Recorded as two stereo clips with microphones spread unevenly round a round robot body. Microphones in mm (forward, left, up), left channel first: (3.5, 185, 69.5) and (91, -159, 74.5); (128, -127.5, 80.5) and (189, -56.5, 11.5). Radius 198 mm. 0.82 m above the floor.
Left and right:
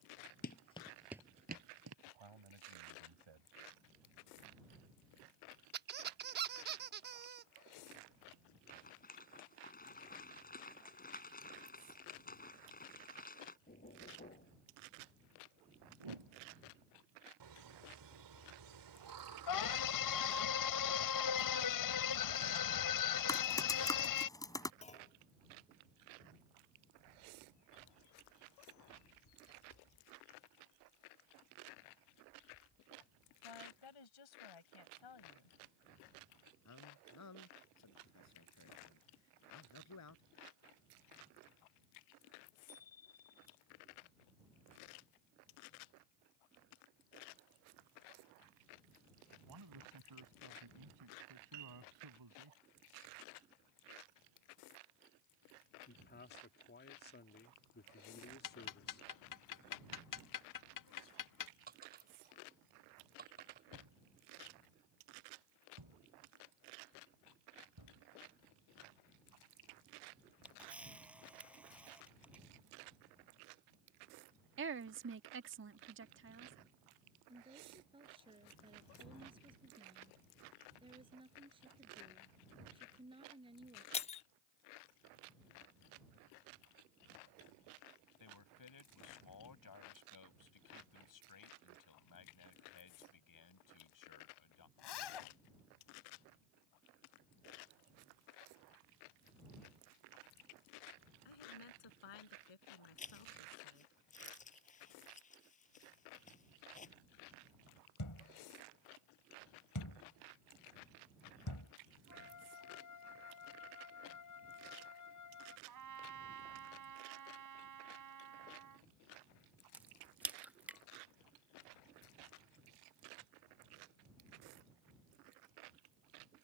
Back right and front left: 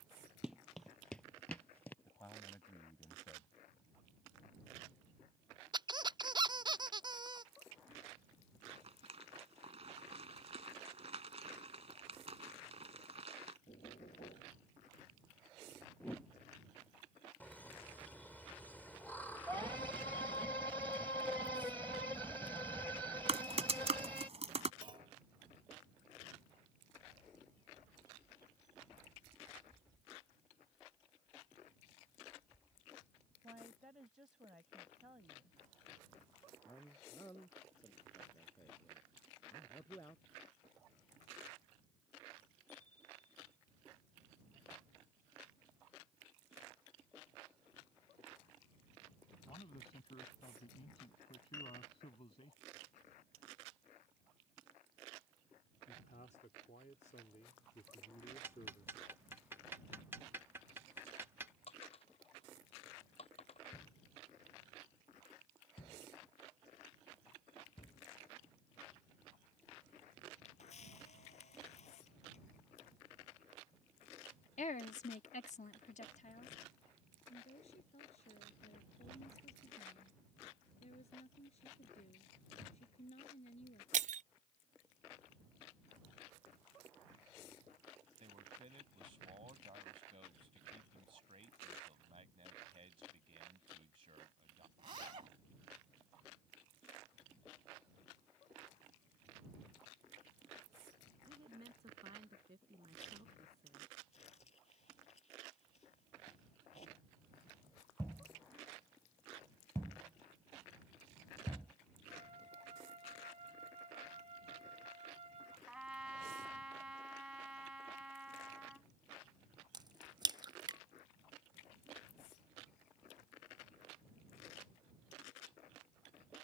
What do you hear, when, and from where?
0.4 s running footsteps: 170° left; by 1.9 s 120° right
2.0 s a man speaking: 70° right
5.7 s a squeak: 10° right
8.7 s a rattle: 40° left
13.7 s knocking: 175° left
16.0 s a whoosh: 60° right
17.4 s laughter: 50° right
19.5 s a scream: 145° left
23.3 s typing on a keyboard: 25° left
24.8 s a clunk: 35° left
26.9 s a bird: 90° left
33.4 s a woman speaking: 130° left
36.6 s a man speaking: 155° left
42.7 s a bicycle bell: 170° left
49.5 s a man speaking: 115° right
51.5 s a piano: 70° right
55.9 s a man speaking: 170° left
58.4 s ticking: 85° left
61.7 s a dropped coin: 145° right
63.7 s a thud: 110° right
70.5 s a camera shutter: 165° right
74.6 s a woman speaking: 135° right
77.3 s a woman speaking: 155° right
83.9 s breaking glass: 30° left
88.2 s a man speaking: 70° left
94.8 s a zipper: 95° left
101.2 s a woman speaking: 110° left
103.0 s a zipper: 175° left
108.0 s a thud: 150° left
112.1 s a flute: 65° left
115.7 s a trumpet: 40° right
119.7 s a crack: 10° left